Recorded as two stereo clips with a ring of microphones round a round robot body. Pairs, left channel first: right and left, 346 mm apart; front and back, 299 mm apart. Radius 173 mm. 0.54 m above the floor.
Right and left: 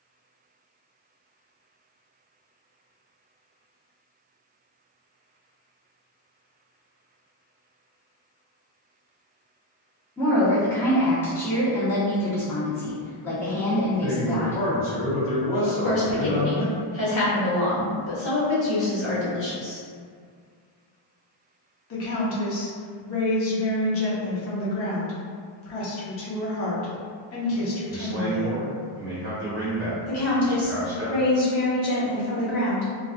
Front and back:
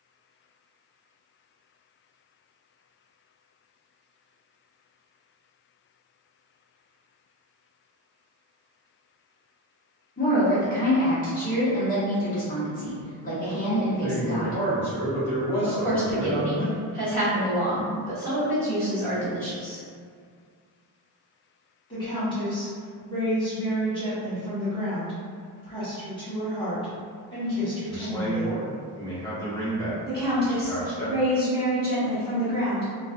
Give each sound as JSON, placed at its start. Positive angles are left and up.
{"t": 10.2, "sound": "a woman speaking", "azimuth_deg": -15, "distance_m": 0.8}
{"t": 14.0, "sound": "a man speaking", "azimuth_deg": -80, "distance_m": 0.8}
{"t": 15.7, "sound": "a woman speaking", "azimuth_deg": -80, "distance_m": 1.6}
{"t": 21.9, "sound": "a woman speaking", "azimuth_deg": -65, "distance_m": 0.8}
{"t": 27.9, "sound": "a man speaking", "azimuth_deg": 70, "distance_m": 1.0}
{"t": 30.1, "sound": "a woman speaking", "azimuth_deg": -95, "distance_m": 1.4}